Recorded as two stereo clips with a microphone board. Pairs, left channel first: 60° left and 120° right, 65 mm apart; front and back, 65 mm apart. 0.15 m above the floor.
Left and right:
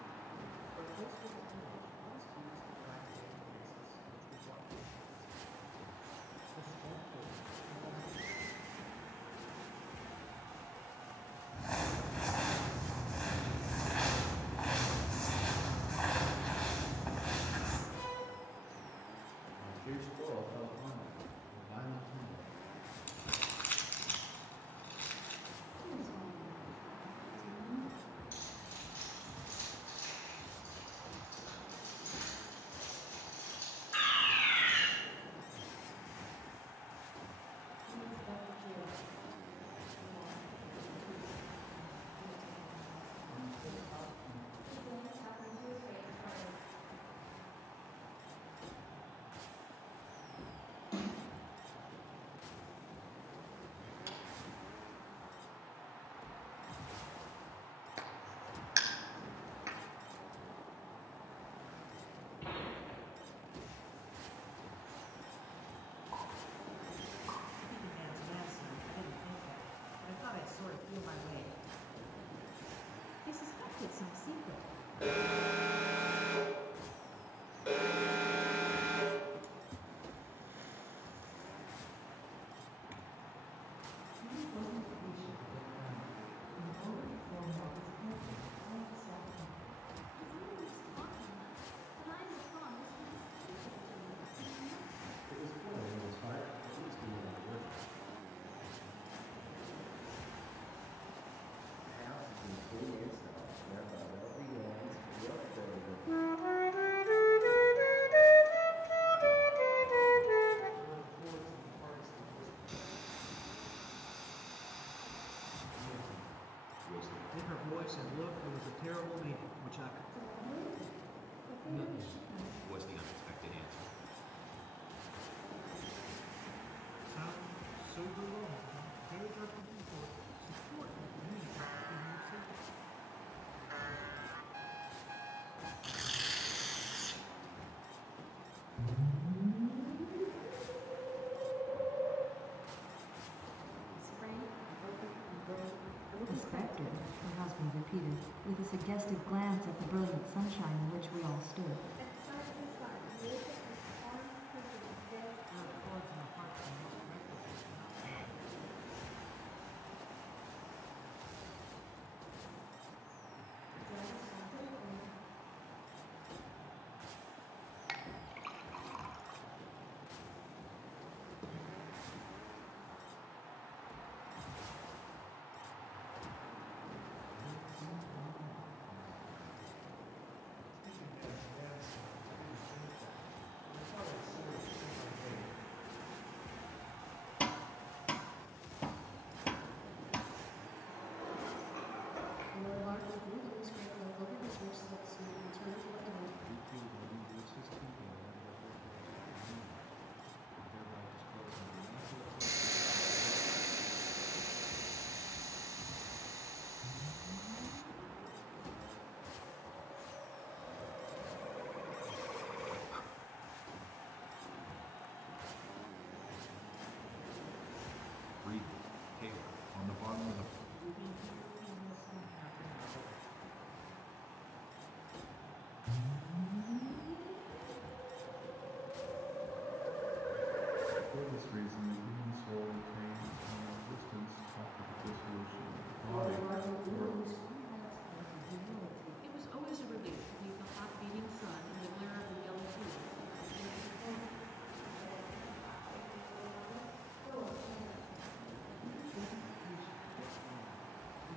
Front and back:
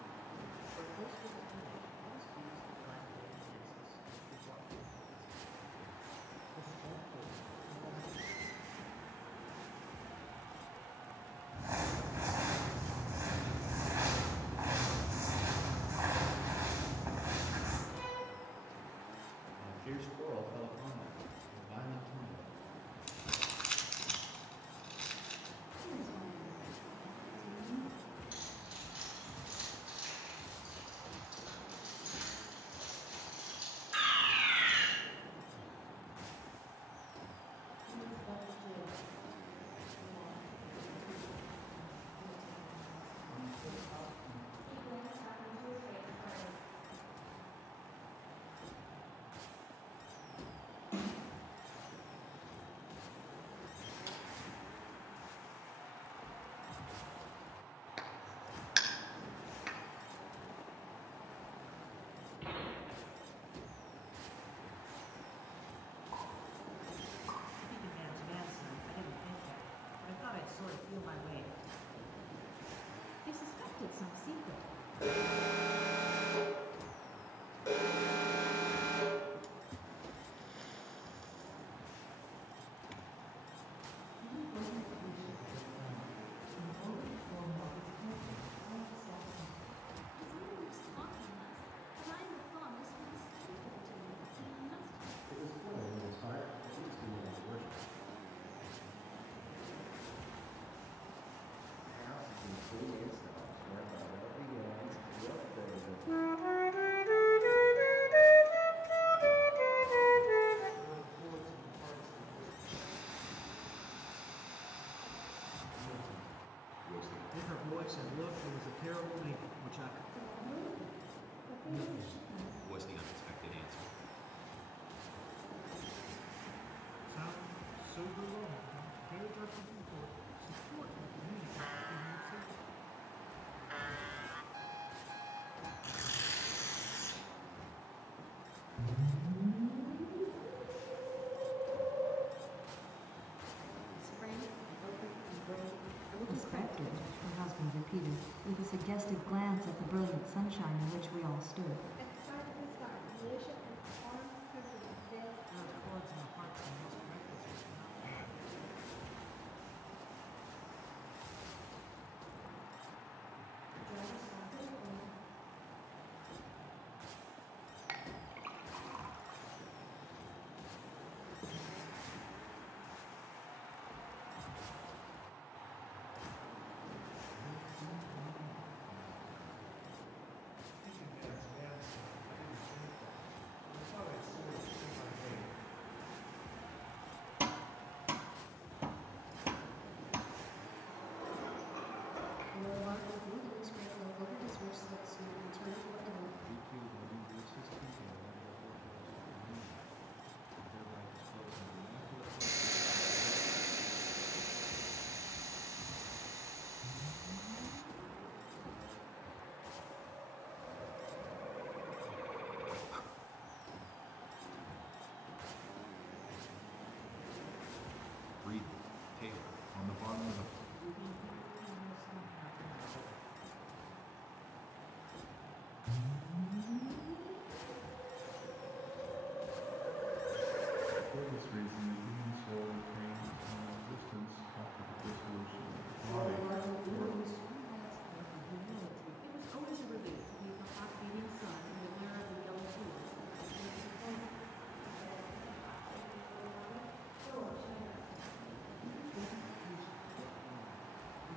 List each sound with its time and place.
0.8 s a man speaking: 115° right, 2.5 m
6.5 s a woman speaking: 150° right, 3 m
8.2 s a squeak: 165° right, 1.6 m
11.5 s crumpling: 135° left, 3.5 m
17.9 s a violin: 110° left, 5.5 m
19.6 s a man speaking: 100° left, 3 m
23.1 s crumpling: 55° left, 1.3 m
25.8 s a woman speaking: 40° left, 4.5 m
28.3 s keys jangling: 110° left, 5 m
33.9 s a fire alarm: 105° left, 3.5 m
37.9 s a woman speaking: 25° right, 3 m
43.3 s a man speaking: 35° left, 4 m
44.6 s a woman speaking: 55° left, 5 m
50.9 s a snare drum: 50° left, 3.5 m
54.1 s a clap: 150° right, 2 m
58.0 s a crack: 100° right, 1.6 m
62.4 s a gunshot: 105° left, 4 m
66.1 s a pop: 10° right, 4.5 m
67.7 s a man speaking: 45° left, 1.9 m
73.3 s a woman speaking: 50° left, 1.4 m
75.0 s an alarm: 5° right, 3.5 m
79.4 s a splash: 75° right, 1.0 m
84.2 s a woman speaking: 35° left, 6 m
90.1 s a woman speaking: 85° left, 1.8 m
95.3 s a man speaking: 130° right, 4 m
101.9 s a man speaking: 25° left, 2.5 m
106.1 s a flute: 40° left, 0.6 m
110.8 s a man speaking: 80° left, 5.5 m
112.7 s a running tap: 135° left, 1.0 m
115.8 s a man speaking: 125° left, 3 m
117.3 s a man speaking: 125° left, 1.2 m
120.1 s a woman speaking: 45° left, 2.5 m
121.7 s a man speaking: 85° right, 1.5 m
127.1 s a man speaking: 155° right, 1.2 m
131.6 s a buzzer: 110° right, 0.5 m
134.5 s an alarm clock: 160° right, 1.2 m
135.8 s tearing paper: 30° right, 1.1 m
138.8 s a whoosh: 175° left, 2 m
143.9 s a woman speaking: 75° right, 2 m
146.3 s a woman speaking: 135° right, 1.0 m
152.0 s a woman speaking: 60° right, 3 m
155.5 s a man speaking: 65° left, 1.1 m
158.0 s a gasp: 50° right, 0.6 m
163.8 s a woman speaking: 95° left, 5 m
167.9 s a clink: 150° left, 0.7 m
171.4 s a snare drum: 45° right, 1.9 m
177.3 s a man speaking: 95° left, 4.5 m
180.7 s a man speaking: 45° left, 3.5 m
187.4 s tapping: 130° left, 0.6 m
190.9 s dishes clattering: 30° left, 3 m
192.5 s a woman speaking: 110° left, 1.6 m
196.5 s a man speaking: 155° right, 1.1 m
202.4 s a hiss: 145° right, 0.5 m
206.8 s a whoosh: 165° left, 0.9 m
212.9 s breathing: 100° left, 0.8 m
218.4 s a man speaking: 85° right, 1.1 m
220.7 s a man speaking: 25° left, 2 m
225.9 s a whoosh: 35° left, 0.8 m
231.1 s a man speaking: 140° right, 2.5 m
236.1 s a woman speaking: straight ahead, 5 m
237.5 s a man speaking: 55° left, 1.1 m
239.2 s a woman speaking: 160° left, 1.8 m
244.0 s a woman speaking: 70° left, 5.5 m
248.8 s a woman speaking: 165° right, 2.5 m